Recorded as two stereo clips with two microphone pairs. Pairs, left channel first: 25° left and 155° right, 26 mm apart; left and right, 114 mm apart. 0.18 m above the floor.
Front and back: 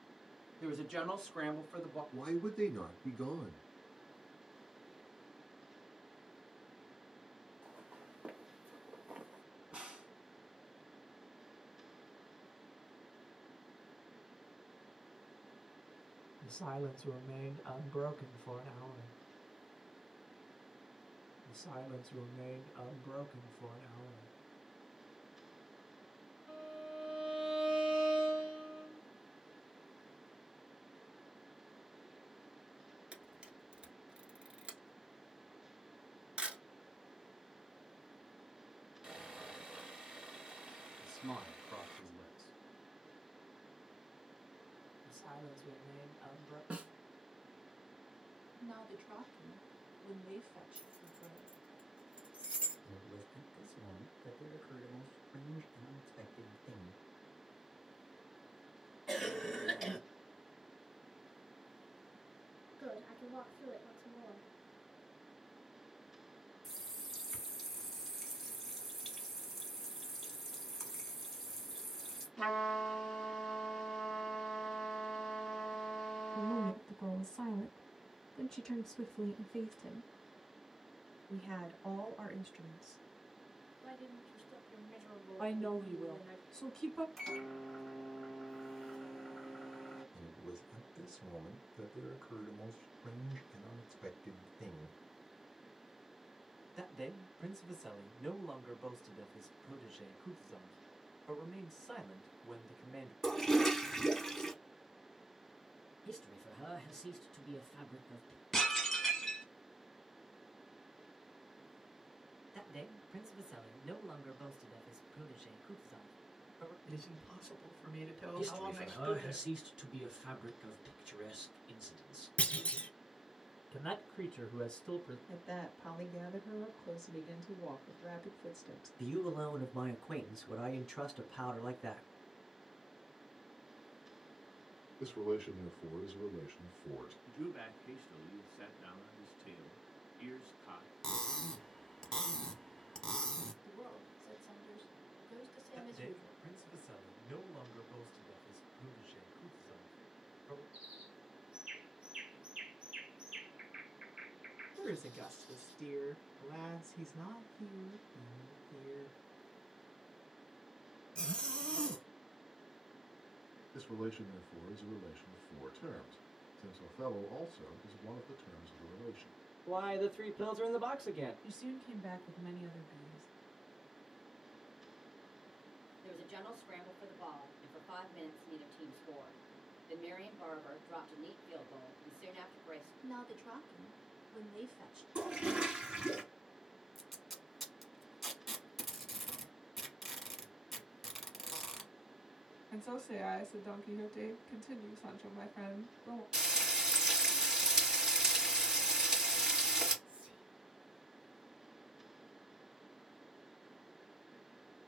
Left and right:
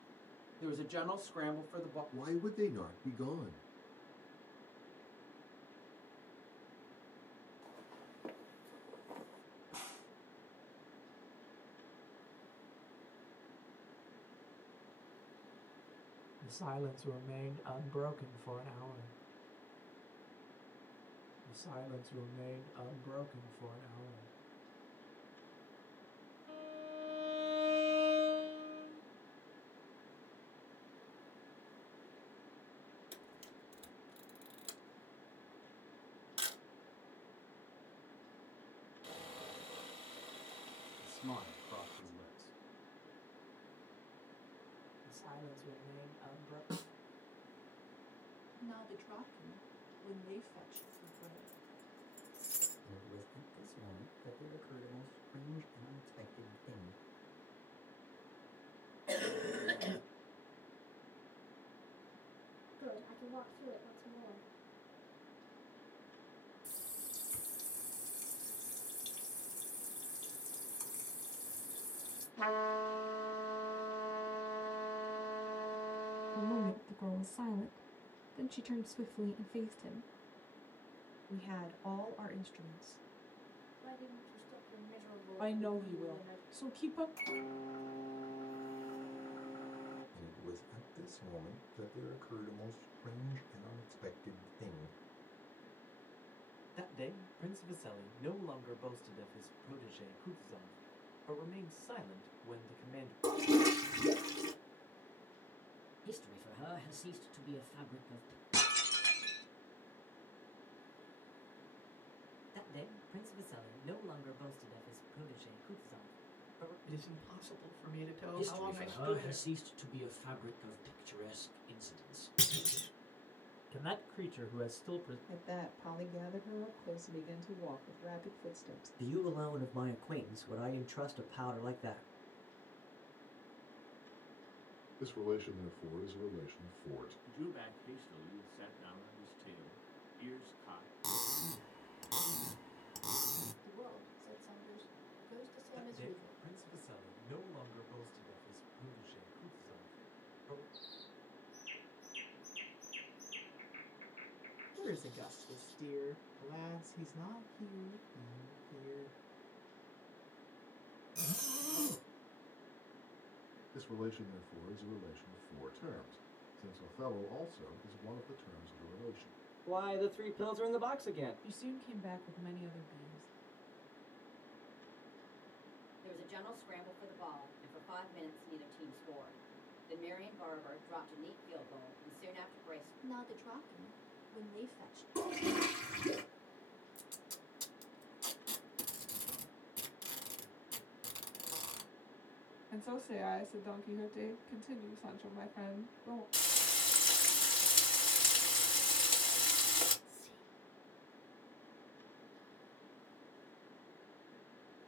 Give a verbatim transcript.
There was a general scramble for the ball. Why would they not be gone? The silence remained unbroken for an hour. The silence remained unbroken for an hour. A smile crossed his lips. The silence remained unbroken. Now the Draken, when they fetched the bread. It was at this moment that there occurred a most strange and unexpected thing. Good, I can walk through it once more. For a moment, the girl was silent. Then she turned swiftly and faced him. We had all our instruments. Why didn't you stop your miserable... I know you will. So keep up. It was at this moment that there occurred a most strange and unexpected thing. That day, Prince Vasily no longer boasted of his protege Kutuzov, but remained silent when the commander... History for her has ceased to be a fabric of... That day, Prince Vasily no longer boasted of his protege Kutuzov, but it is impossible for me to tell History how often for her has ceased to be a fabric of picturesque incidents. Can that creature who has still... Pre- At that, Polly gathered her up close and began to walk with rapid footsteps. To you alone of my acquaintance would I entrust a powder like that. This relation, therefore, is a relation of force. He drew back hastily and sat down on his table, ears cocked. The world, said Saunders, goes the same as usual. Prince Vasily no longer boasted of his protege Kutuzov. Where is Augustus, dear? Alas, he's not here, not here. This relation, therefore, is a relation of four terms, since Othello also is one of the terms of the relation. Why, the three pills are in the box again. He soon came back with many other bees. There was a general scramble for the ball, and for five minutes neither team scored. Then Marion Barber dropped a neat field goal, and soon after Grace... Now the Draken, when they fetched... And so say I, said Don Quixote. Continue, Sancho, my friend. Go.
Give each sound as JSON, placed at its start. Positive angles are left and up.
{"t": 0.6, "sound": "a woman speaking", "azimuth_deg": -100, "distance_m": 1.7}
{"t": 2.1, "sound": "a man speaking", "azimuth_deg": 85, "distance_m": 1.3}
{"t": 7.6, "sound": "footsteps", "azimuth_deg": -175, "distance_m": 1.4}
{"t": 9.7, "sound": "a crack", "azimuth_deg": -150, "distance_m": 0.8}
{"t": 16.4, "sound": "a woman speaking", "azimuth_deg": -5, "distance_m": 1.2}
{"t": 21.4, "sound": "a woman speaking", "azimuth_deg": -35, "distance_m": 1.4}
{"t": 26.5, "sound": "a violin", "azimuth_deg": -105, "distance_m": 1.1}
{"t": 33.1, "sound": "a camera shutter", "azimuth_deg": -120, "distance_m": 0.9}
{"t": 39.0, "sound": "sawing", "azimuth_deg": -105, "distance_m": 1.5}
{"t": 41.0, "sound": "a man speaking", "azimuth_deg": 145, "distance_m": 1.5}
{"t": 45.0, "sound": "a woman speaking", "azimuth_deg": -60, "distance_m": 1.4}
{"t": 46.7, "sound": "a snare drum", "azimuth_deg": -135, "distance_m": 0.6}
{"t": 48.6, "sound": "a woman speaking", "azimuth_deg": -165, "distance_m": 1.5}
{"t": 50.8, "sound": "keys jangling", "azimuth_deg": -170, "distance_m": 1.7}
{"t": 52.8, "sound": "a man speaking", "azimuth_deg": -145, "distance_m": 1.9}
{"t": 59.1, "sound": "a cough", "azimuth_deg": -65, "distance_m": 1.0}
{"t": 62.8, "sound": "a woman speaking", "azimuth_deg": -110, "distance_m": 1.7}
{"t": 66.6, "sound": "a running tap", "azimuth_deg": 120, "distance_m": 1.1}
{"t": 72.4, "sound": "a trumpet", "azimuth_deg": 70, "distance_m": 1.6}
{"t": 76.3, "sound": "a woman speaking", "azimuth_deg": -10, "distance_m": 1.6}
{"t": 81.3, "sound": "a woman speaking", "azimuth_deg": 160, "distance_m": 1.0}
{"t": 83.8, "sound": "a woman speaking", "azimuth_deg": -100, "distance_m": 1.1}
{"t": 85.4, "sound": "a woman speaking", "azimuth_deg": -15, "distance_m": 1.1}
{"t": 87.2, "sound": "a microwave", "azimuth_deg": 120, "distance_m": 1.2}
{"t": 90.1, "sound": "a man speaking", "azimuth_deg": 130, "distance_m": 1.7}
{"t": 96.8, "sound": "a man speaking", "azimuth_deg": 140, "distance_m": 1.0}
{"t": 103.2, "sound": "a toilet flushing", "azimuth_deg": -50, "distance_m": 0.7}
{"t": 106.0, "sound": "a man speaking", "azimuth_deg": 10, "distance_m": 1.4}
{"t": 108.5, "sound": "dishes clattering", "azimuth_deg": -55, "distance_m": 1.0}
{"t": 112.5, "sound": "a man speaking", "azimuth_deg": -115, "distance_m": 1.2}
{"t": 116.8, "sound": "a man speaking", "azimuth_deg": 150, "distance_m": 1.6}
{"t": 118.4, "sound": "a man speaking", "azimuth_deg": -135, "distance_m": 1.7}
{"t": 122.4, "sound": "a clunk", "azimuth_deg": 5, "distance_m": 0.6}
{"t": 123.7, "sound": "a man speaking", "azimuth_deg": 5, "distance_m": 1.1}
{"t": 125.3, "sound": "a woman speaking", "azimuth_deg": 110, "distance_m": 1.2}
{"t": 129.0, "sound": "a man speaking", "azimuth_deg": -60, "distance_m": 1.4}
{"t": 135.0, "sound": "a man speaking", "azimuth_deg": -150, "distance_m": 1.8}
{"t": 137.2, "sound": "a man speaking", "azimuth_deg": -145, "distance_m": 1.1}
{"t": 141.0, "sound": "cutlery clinking", "azimuth_deg": 0, "distance_m": 0.6}
{"t": 143.6, "sound": "a woman speaking", "azimuth_deg": -65, "distance_m": 1.1}
{"t": 145.7, "sound": "a man speaking", "azimuth_deg": -130, "distance_m": 1.7}
{"t": 150.7, "sound": "a bird", "azimuth_deg": -105, "distance_m": 1.3}
{"t": 154.8, "sound": "a woman speaking", "azimuth_deg": 110, "distance_m": 1.7}
{"t": 161.2, "sound": "a zipper", "azimuth_deg": 5, "distance_m": 1.3}
{"t": 163.7, "sound": "a man speaking", "azimuth_deg": 90, "distance_m": 1.3}
{"t": 169.7, "sound": "a man speaking", "azimuth_deg": -165, "distance_m": 1.5}
{"t": 171.4, "sound": "a woman speaking", "azimuth_deg": -140, "distance_m": 1.0}
{"t": 176.0, "sound": "a woman speaking", "azimuth_deg": 180, "distance_m": 2.0}
{"t": 183.0, "sound": "a woman speaking", "azimuth_deg": -100, "distance_m": 1.7}
{"t": 185.2, "sound": "a toilet flushing", "azimuth_deg": -160, "distance_m": 2.0}
{"t": 186.9, "sound": "tape being pulled", "azimuth_deg": -65, "distance_m": 0.9}
{"t": 192.7, "sound": "a woman speaking", "azimuth_deg": 35, "distance_m": 1.0}
{"t": 196.3, "sound": "frying", "azimuth_deg": 170, "distance_m": 2.0}
{"t": 200.1, "sound": "whispering", "azimuth_deg": -175, "distance_m": 1.4}